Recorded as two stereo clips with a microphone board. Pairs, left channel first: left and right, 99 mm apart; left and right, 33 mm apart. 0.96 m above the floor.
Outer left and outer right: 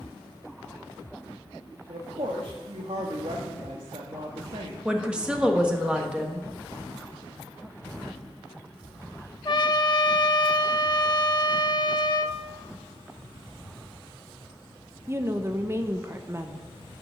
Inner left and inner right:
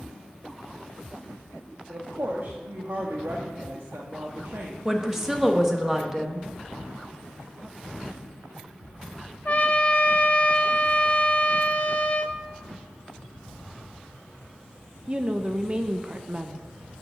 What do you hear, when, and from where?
1.9 s a woman speaking: 75° right (ahead or behind), 1.5 m
4.8 s a woman speaking: 10° right (ahead or behind), 1.2 m
9.4 s a trumpet: 45° left (ahead or behind), 0.9 m
15.1 s a woman speaking: 30° right (ahead or behind), 0.9 m